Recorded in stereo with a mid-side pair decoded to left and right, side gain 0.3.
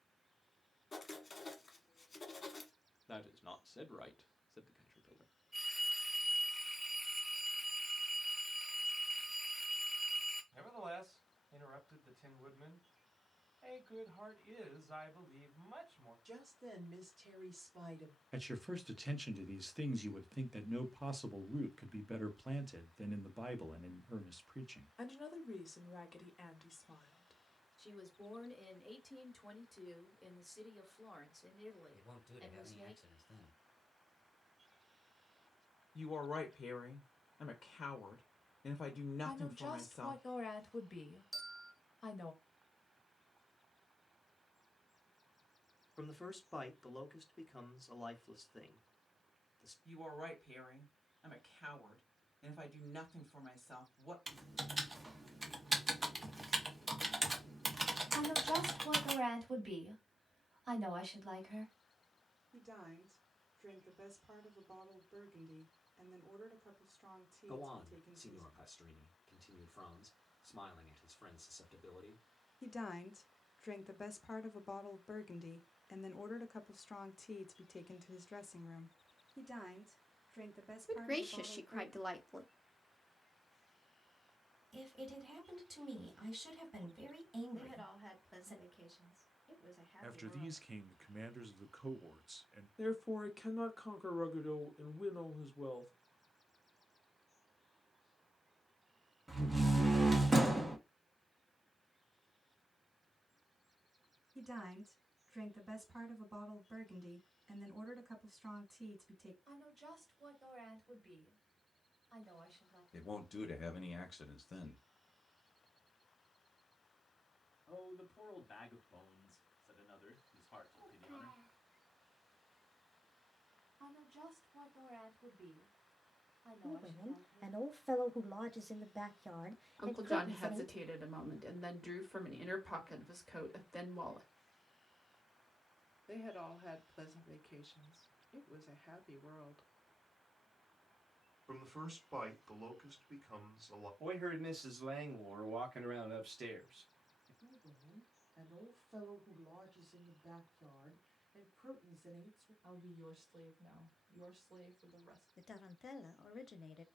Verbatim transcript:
That is not said right, said the country builder. Nevertheless, interrupted the Tin Woodman, a good heart is, I believe, much more... Just then Miss Terry spied him. At your first attention to these things, you would think that no possible root could be better planted than in the Bible and in earnest preaching. And another reason Raggedy Andy smiled. She was born in eighteen twenty-two in the city of Florence in Italy. It won't do to have any accidents then. You are right, Perry. I'm a coward. And if I do nothing for myself... I know just what your aunt would be. I know. From the first bite, the locust becomes a lifeless thing. The you are right, Perry. I'm a coward. And if I do nothing for myself, what... I know just what your aunt would be. I know I should like her. He dined, drank the best part of a bottle of Burgundy, and then ordered a cup of strong tea. Go on, Signor Pastrini, continued Franz, smiling at his friend's susceptibility. He dined, drank the best part of a bottle of Burgundy, and then ordered a cup of strong tea to be taken to his dressing room. He dined, drank the best Good part gracious, of a bottle she cried delightfully. If it had happened to me, I should have been very angry. We had all had pleasant occasions. It was a happy After world. These came the commanders of the cohorts, and therefore I cannot conquer Ruggedo and win all his wealth. He dined, drank the best part of a bottle of Burgundy, and then ordered a cup of strong tea to be taken. I know just what your aunt would be. I know I should like It won't do to have any accidents then. Oh, the poor old bag of bones, said another, whose heart took pity on her. I know just what your aunt would be. I know I should like her. An old fellow who lodges in the backyard. Uncle John hesitated a moment and then drew from an inner pocket of his coat a thin wallet. They had all had pleasant vacations. It was a happy world. From the first bite, the locust becomes a lot. We heard Missus Langmore walking around upstairs. An old fellow who lodges in the backyard and curtains and eats. I'll be your slave now. Your slave for the rest. The tarantella originated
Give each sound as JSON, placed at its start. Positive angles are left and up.
{"t": 0.9, "sound": "writing", "azimuth_deg": 45, "distance_m": 1.0}
{"t": 3.1, "sound": "a man speaking", "azimuth_deg": 20, "distance_m": 0.7}
{"t": 5.5, "sound": "a phone ringing", "azimuth_deg": -25, "distance_m": 1.4}
{"t": 10.5, "sound": "a man speaking", "azimuth_deg": -40, "distance_m": 1.7}
{"t": 16.2, "sound": "a woman speaking", "azimuth_deg": -50, "distance_m": 1.4}
{"t": 18.3, "sound": "a man speaking", "azimuth_deg": -15, "distance_m": 0.7}
{"t": 25.0, "sound": "a woman speaking", "azimuth_deg": 35, "distance_m": 0.8}
{"t": 27.8, "sound": "a woman speaking", "azimuth_deg": 5, "distance_m": 1.1}
{"t": 31.9, "sound": "a man speaking", "azimuth_deg": 35, "distance_m": 1.2}
{"t": 36.0, "sound": "a woman speaking", "azimuth_deg": 55, "distance_m": 0.5}
{"t": 39.2, "sound": "a woman speaking", "azimuth_deg": 40, "distance_m": 0.8}
{"t": 41.3, "sound": "a bell", "azimuth_deg": -10, "distance_m": 1.1}
{"t": 46.0, "sound": "a man speaking", "azimuth_deg": 10, "distance_m": 0.8}
{"t": 49.9, "sound": "a woman speaking", "azimuth_deg": -15, "distance_m": 1.3}
{"t": 54.3, "sound": "typing on a keyboard", "azimuth_deg": -35, "distance_m": 0.7}
{"t": 58.1, "sound": "a woman speaking", "azimuth_deg": -55, "distance_m": 1.5}
{"t": 62.5, "sound": "a woman speaking", "azimuth_deg": -40, "distance_m": 1.4}
{"t": 67.5, "sound": "a man speaking", "azimuth_deg": 10, "distance_m": 1.0}
{"t": 72.6, "sound": "a woman speaking", "azimuth_deg": 40, "distance_m": 0.5}
{"t": 79.4, "sound": "a woman speaking", "azimuth_deg": -20, "distance_m": 1.0}
{"t": 80.9, "sound": "a woman speaking", "azimuth_deg": -5, "distance_m": 0.7}
{"t": 84.7, "sound": "a woman speaking", "azimuth_deg": -35, "distance_m": 1.8}
{"t": 87.5, "sound": "a woman speaking", "azimuth_deg": -15, "distance_m": 1.3}
{"t": 90.0, "sound": "a man speaking", "azimuth_deg": -35, "distance_m": 0.5}
{"t": 92.8, "sound": "a man speaking", "azimuth_deg": 15, "distance_m": 0.7}
{"t": 99.3, "sound": "a door slam", "azimuth_deg": -35, "distance_m": 0.9}
{"t": 104.3, "sound": "a woman speaking", "azimuth_deg": -40, "distance_m": 1.8}
{"t": 109.5, "sound": "a woman speaking", "azimuth_deg": -45, "distance_m": 1.6}
{"t": 112.9, "sound": "a man speaking", "azimuth_deg": 55, "distance_m": 0.6}
{"t": 117.7, "sound": "a man speaking", "azimuth_deg": 40, "distance_m": 0.9}
{"t": 120.7, "sound": "a child speaking", "azimuth_deg": -30, "distance_m": 1.5}
{"t": 123.8, "sound": "a woman speaking", "azimuth_deg": -60, "distance_m": 1.2}
{"t": 126.6, "sound": "a woman speaking", "azimuth_deg": -20, "distance_m": 0.8}
{"t": 129.8, "sound": "a woman speaking", "azimuth_deg": 0, "distance_m": 1.1}
{"t": 136.1, "sound": "a woman speaking", "azimuth_deg": -10, "distance_m": 1.0}
{"t": 141.5, "sound": "a man speaking", "azimuth_deg": -30, "distance_m": 1.5}
{"t": 144.0, "sound": "a man speaking", "azimuth_deg": -65, "distance_m": 1.0}
{"t": 147.4, "sound": "a woman speaking", "azimuth_deg": -30, "distance_m": 1.6}
{"t": 152.6, "sound": "a woman speaking", "azimuth_deg": -65, "distance_m": 1.3}
{"t": 155.4, "sound": "a woman speaking", "azimuth_deg": 55, "distance_m": 0.6}